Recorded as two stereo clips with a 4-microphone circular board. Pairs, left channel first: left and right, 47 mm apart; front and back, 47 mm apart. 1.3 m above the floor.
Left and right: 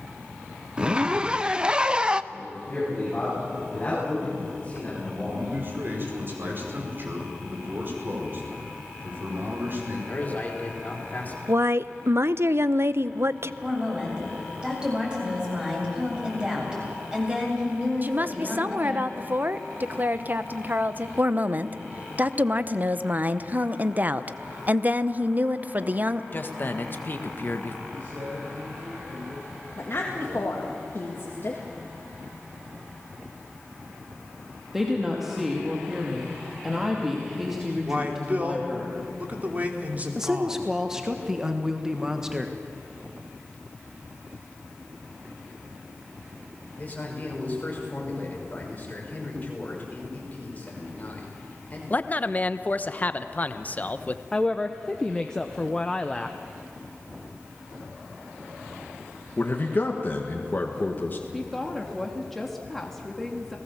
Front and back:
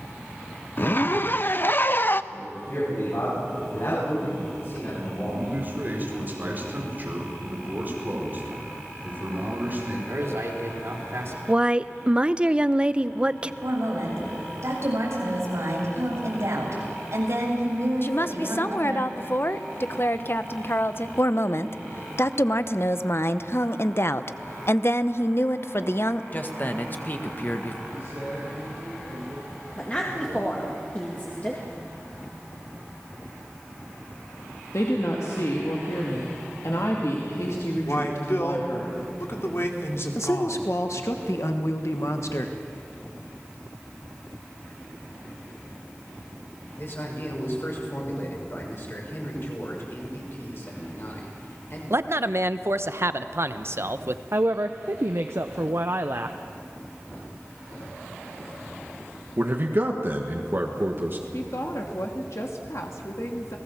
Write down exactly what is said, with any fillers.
Carefully up, without looking, seen at the wall. Units raised to its highest temperature, and the doors closed. The thermometer stayed. Why, my dear young lady, what can... For a moment, Doctor Martineau's mind hung in doubt, and then... She must be somewhere about the fort, declared Captain Carleton. For a moment, Doctor Martineau's mind hung in doubt, and then he knew it for the young... Just then, its peak appeared before... But not before, he insisted. They did not see or hear me, and I beat hasty retreat Why, to Bill, the library. Look at the way things have gone. A sudden squall struck the unwieldy monster. This idea was first formulated by Mister Henry George in eighteen seventy-nine. And let not a man force a habit upon himself with... However, Hippie makes up for what I lack. What have you got then? Inquired Porthos. He thought of what had just passed with anxiety.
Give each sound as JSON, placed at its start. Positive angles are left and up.
{"t": 0.8, "sound": "a zipper", "azimuth_deg": -25, "distance_m": 0.6}
{"t": 2.3, "sound": "a man speaking", "azimuth_deg": 25, "distance_m": 9.0}
{"t": 5.2, "sound": "a man speaking", "azimuth_deg": -130, "distance_m": 5.0}
{"t": 10.1, "sound": "a man speaking", "azimuth_deg": 150, "distance_m": 4.0}
{"t": 11.5, "sound": "a woman speaking", "azimuth_deg": -115, "distance_m": 0.6}
{"t": 13.6, "sound": "a woman speaking", "azimuth_deg": -160, "distance_m": 8.0}
{"t": 18.0, "sound": "a woman speaking", "azimuth_deg": -40, "distance_m": 1.0}
{"t": 21.2, "sound": "a woman speaking", "azimuth_deg": -35, "distance_m": 0.7}
{"t": 26.3, "sound": "a man speaking", "azimuth_deg": 50, "distance_m": 1.8}
{"t": 27.9, "sound": "a man speaking", "azimuth_deg": -125, "distance_m": 10.0}
{"t": 29.8, "sound": "a woman speaking", "azimuth_deg": 60, "distance_m": 2.0}
{"t": 34.7, "sound": "a woman speaking", "azimuth_deg": -5, "distance_m": 2.5}
{"t": 37.9, "sound": "a man speaking", "azimuth_deg": -35, "distance_m": 3.0}
{"t": 40.1, "sound": "a man speaking", "azimuth_deg": -10, "distance_m": 1.4}
{"t": 46.8, "sound": "a man speaking", "azimuth_deg": 35, "distance_m": 6.0}
{"t": 51.9, "sound": "a man speaking", "azimuth_deg": 145, "distance_m": 0.9}
{"t": 54.3, "sound": "a woman speaking", "azimuth_deg": 165, "distance_m": 0.8}
{"t": 59.4, "sound": "a man speaking", "azimuth_deg": 140, "distance_m": 1.8}
{"t": 61.3, "sound": "a woman speaking", "azimuth_deg": 5, "distance_m": 1.8}